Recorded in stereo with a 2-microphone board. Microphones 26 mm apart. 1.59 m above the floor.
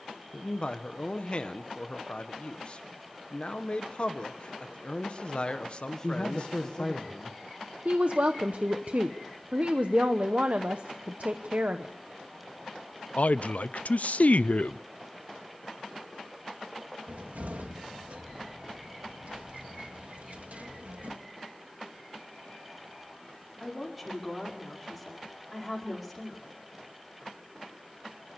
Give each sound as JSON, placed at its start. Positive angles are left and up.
{"t": 0.3, "sound": "a man speaking", "side_deg": 45, "distance_m": 1.4}
{"t": 6.0, "sound": "a man speaking", "side_deg": 20, "distance_m": 1.6}
{"t": 7.8, "sound": "a woman speaking", "side_deg": -60, "distance_m": 0.9}
{"t": 13.2, "sound": "a man speaking", "side_deg": 65, "distance_m": 0.5}
{"t": 17.1, "sound": "a cupboard door", "side_deg": -70, "distance_m": 2.0}
{"t": 23.6, "sound": "a woman speaking", "side_deg": 5, "distance_m": 5.0}